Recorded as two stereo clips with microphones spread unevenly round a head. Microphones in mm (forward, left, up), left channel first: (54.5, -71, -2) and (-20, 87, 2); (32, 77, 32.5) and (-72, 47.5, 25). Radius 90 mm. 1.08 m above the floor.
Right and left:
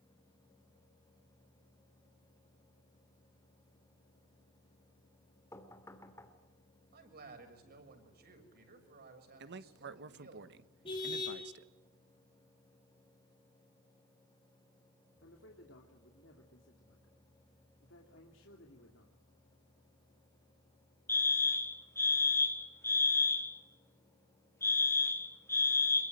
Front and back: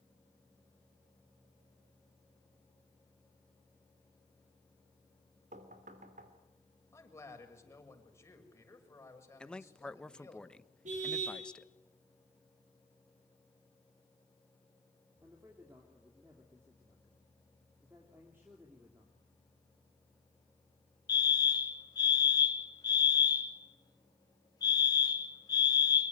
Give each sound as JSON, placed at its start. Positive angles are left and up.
{"t": 5.5, "sound": "knocking", "azimuth_deg": -140, "distance_m": 3.0}
{"t": 6.9, "sound": "a man speaking", "azimuth_deg": 80, "distance_m": 6.5}
{"t": 9.4, "sound": "a man speaking", "azimuth_deg": 100, "distance_m": 1.3}
{"t": 10.8, "sound": "a car horn", "azimuth_deg": -130, "distance_m": 9.0}
{"t": 15.2, "sound": "a man speaking", "azimuth_deg": -85, "distance_m": 3.0}
{"t": 21.1, "sound": "a fire alarm", "azimuth_deg": 0, "distance_m": 1.5}